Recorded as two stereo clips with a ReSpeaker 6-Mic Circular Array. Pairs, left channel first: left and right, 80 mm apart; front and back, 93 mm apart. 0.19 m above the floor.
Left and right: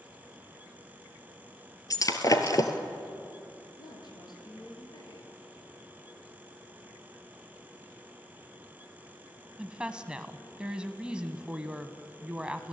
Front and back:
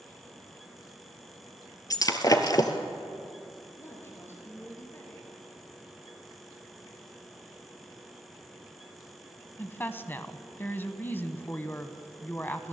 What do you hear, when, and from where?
1.9 s breaking glass: 50° left, 1.5 m
3.8 s a woman speaking: 65° left, 3.5 m
9.6 s a woman speaking: 30° right, 1.1 m